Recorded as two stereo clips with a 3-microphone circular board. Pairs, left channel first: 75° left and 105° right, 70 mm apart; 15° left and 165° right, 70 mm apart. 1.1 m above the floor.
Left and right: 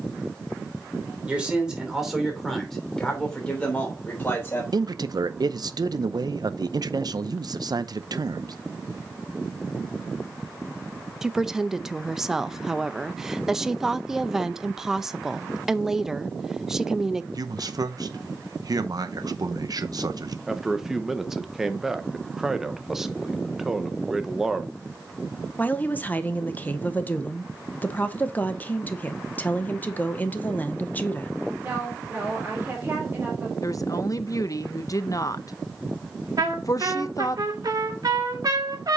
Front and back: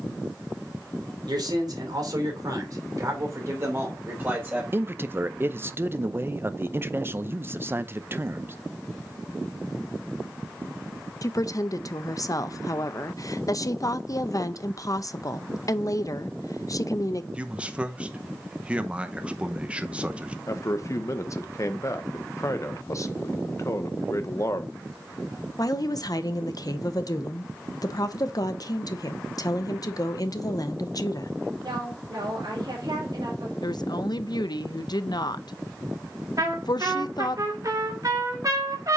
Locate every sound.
1.3 s a man speaking: straight behind, 3 m; by 4.6 s 130° left, 3.5 m
4.7 s a man speaking: 110° right, 0.5 m
11.2 s a woman speaking: 25° right, 0.5 m
17.3 s a man speaking: 95° right, 0.7 m
20.5 s a man speaking: 25° right, 0.8 m
25.6 s a woman speaking: 10° left, 0.8 m
31.6 s a woman speaking: 165° right, 3.5 m
33.6 s a woman speaking: 35° left, 0.5 m
36.4 s a trumpet: 135° right, 2 m